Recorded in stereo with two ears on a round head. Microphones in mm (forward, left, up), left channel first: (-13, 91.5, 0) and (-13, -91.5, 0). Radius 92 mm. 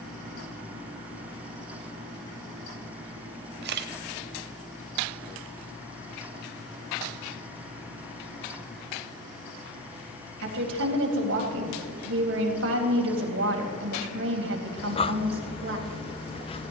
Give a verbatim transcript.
After ten minutes of walking, we were in five meters of water and the terrain had become almost flat.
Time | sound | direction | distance
3.6 | a camera shutter | 50° right (ahead or behind) | 1.2 m
10.4 | a woman speaking | 65° right (ahead or behind) | 3 m
14.8 | breathing | 30° left (ahead or behind) | 0.5 m